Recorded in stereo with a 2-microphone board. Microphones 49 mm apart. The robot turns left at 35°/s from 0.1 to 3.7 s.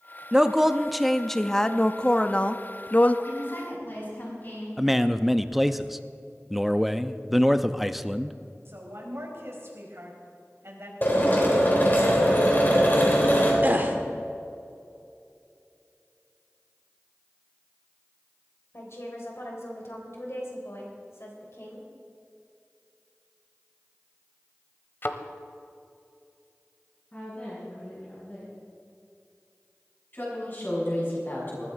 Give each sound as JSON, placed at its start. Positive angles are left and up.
{"t": 0.3, "sound": "a woman speaking", "azimuth_deg": -155, "distance_m": 0.6}
{"t": 3.2, "sound": "a woman speaking", "side_deg": 60, "distance_m": 6.5}
{"t": 4.8, "sound": "a man speaking", "side_deg": 0, "distance_m": 0.5}
{"t": 8.7, "sound": "a woman speaking", "side_deg": -55, "distance_m": 4.0}
{"t": 11.0, "sound": "a drill", "side_deg": 40, "distance_m": 3.5}
{"t": 13.6, "sound": "a gasp", "side_deg": -40, "distance_m": 1.4}
{"t": 18.7, "sound": "a woman speaking", "side_deg": 60, "distance_m": 4.0}
{"t": 25.0, "sound": "a thud", "side_deg": 45, "distance_m": 1.0}
{"t": 27.1, "sound": "a woman speaking", "side_deg": 30, "distance_m": 7.0}
{"t": 30.1, "sound": "a woman speaking", "side_deg": 45, "distance_m": 6.0}